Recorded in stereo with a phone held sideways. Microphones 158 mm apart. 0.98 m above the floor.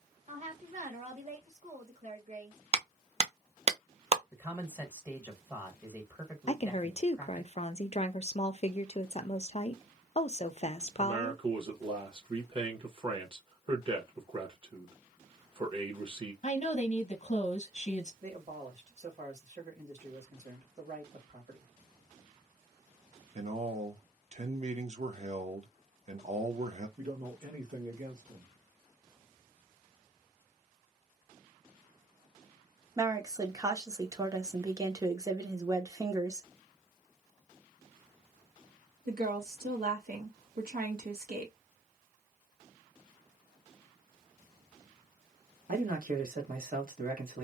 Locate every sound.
0.3 s a woman speaking: 50° right (ahead or behind), 1.5 m
2.7 s a clap: 40° right (ahead or behind), 0.7 m
4.3 s a man speaking: 10° right (ahead or behind), 1.1 m
6.5 s a woman speaking: 45° left (ahead or behind), 0.5 m
11.0 s a man speaking: 35° right (ahead or behind), 1.1 m
16.4 s a woman speaking: 45° left (ahead or behind), 1.1 m
18.2 s a man speaking: 45° right (ahead or behind), 1.9 m
23.4 s a man speaking: 45° right (ahead or behind), 0.8 m
27.0 s a man speaking: 50° right (ahead or behind), 1.4 m
33.0 s a woman speaking: 20° right (ahead or behind), 0.8 m
39.1 s a woman speaking: 70° right (ahead or behind), 1.0 m
45.7 s a man speaking: 65° right (ahead or behind), 1.4 m